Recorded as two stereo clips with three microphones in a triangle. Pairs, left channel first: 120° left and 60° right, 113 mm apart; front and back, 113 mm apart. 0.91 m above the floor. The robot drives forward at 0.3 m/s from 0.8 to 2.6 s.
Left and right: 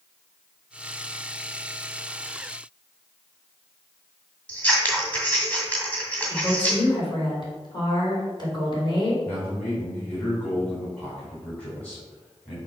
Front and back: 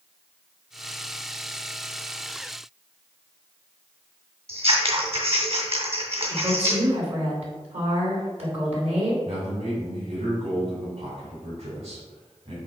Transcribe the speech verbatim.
Books you have read are The Golden Age. Now, the maiden hid her gold in the pocket of her dress, and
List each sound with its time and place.
4.5 s scissors: 165° right, 1.8 m
6.3 s a woman speaking: 170° left, 3 m
9.2 s a man speaking: 165° right, 3 m